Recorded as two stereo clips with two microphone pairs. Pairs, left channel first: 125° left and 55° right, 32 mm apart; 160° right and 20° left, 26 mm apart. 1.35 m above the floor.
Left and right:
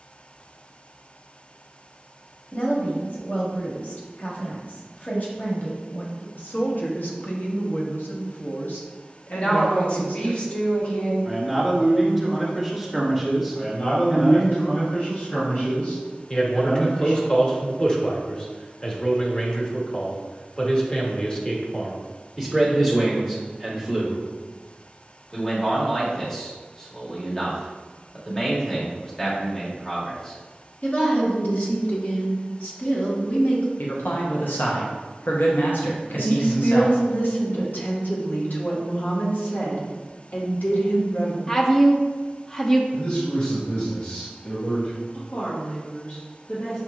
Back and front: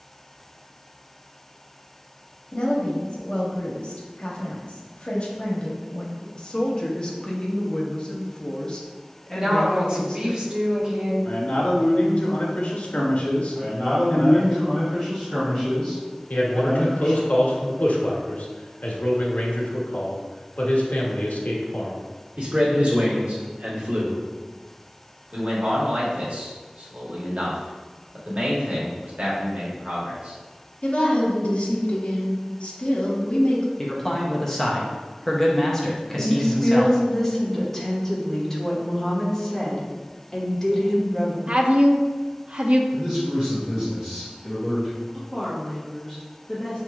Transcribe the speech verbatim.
Vanilla beans, well bruised, half an ounce. French brandy. One soldier is cleaning the windows and floors. And now I'm going to beef stew and canned. I am not alluding to unofficial skirmishes. I am not alluding to unofficial skirmishes. He had one or two close calls with bushwhackers, as roving rangers were called, but his family escaped harm. He spread his wings and flew. We went on like this, slowly enough, but the main thing was that we made progress. If I have been deceived again, still we make... He replied with a sigh. Her good master, Cassis himself, listened attentively to what Muhammad said and did him reverence. Have you... have you... In this gruesome business, there lurked... farm laborers, the best...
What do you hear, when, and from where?
2.5 s a woman speaking: 160° left, 1.3 m
6.3 s a woman speaking: 140° left, 1.0 m
9.3 s a woman speaking: 75° left, 1.5 m
11.2 s a man speaking: 135° right, 0.9 m
13.6 s a man speaking: 140° left, 1.9 m
16.3 s a man speaking: 165° right, 1.0 m
22.4 s a man speaking: 55° left, 1.3 m
25.3 s a man speaking: 55° left, 1.5 m
30.8 s a woman speaking: 160° left, 1.0 m
33.8 s a man speaking: 125° left, 0.6 m
36.1 s a woman speaking: 125° left, 1.3 m
41.5 s a woman speaking: 55° left, 0.6 m
42.9 s a man speaking: 90° left, 1.2 m
45.1 s a woman speaking: 120° left, 1.1 m